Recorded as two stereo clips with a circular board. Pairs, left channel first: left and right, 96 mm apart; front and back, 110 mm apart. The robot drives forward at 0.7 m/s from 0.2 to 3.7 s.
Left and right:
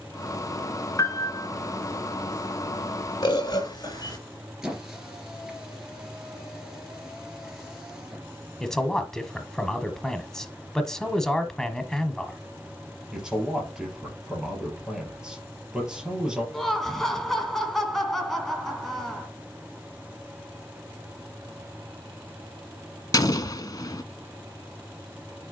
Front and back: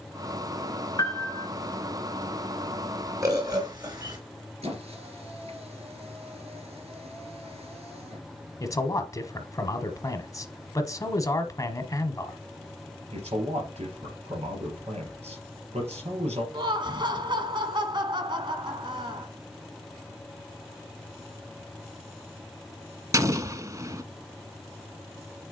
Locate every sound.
1.0 s a piano: 45° left, 2 m; by 1.5 s 55° left, 2 m
3.2 s a bird: 125° left, 3 m; by 4.2 s 130° left, 3 m
4.6 s a squeak: 175° right, 3 m
8.6 s a man speaking: 10° left, 1.3 m
13.1 s a man speaking: 170° right, 4.5 m
16.5 s laughter: 175° left, 2 m
23.1 s an explosion: 125° left, 0.8 m